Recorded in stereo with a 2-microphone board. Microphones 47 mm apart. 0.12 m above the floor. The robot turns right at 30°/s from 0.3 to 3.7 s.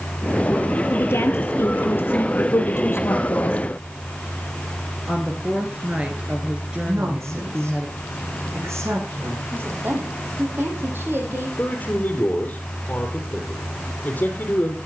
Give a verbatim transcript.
People began to flee constantly people between smartphones. On the fourth night of his journey, Nonsense. he had exceptional. He fancied she had been virtually yours, Margaret Baker, executor of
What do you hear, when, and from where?
0.9 s a woman speaking: 75° left, 2 m; by 2.3 s 115° left, 2 m
2.4 s a woman speaking: 90° left, 3 m; by 3.6 s 130° left, 3 m
5.1 s a woman speaking: 25° right (ahead or behind), 2 m
6.9 s a woman speaking: 70° right (ahead or behind), 9 m
9.5 s a woman speaking: 50° right (ahead or behind), 5.5 m
11.6 s a man speaking: 35° left (ahead or behind), 3 m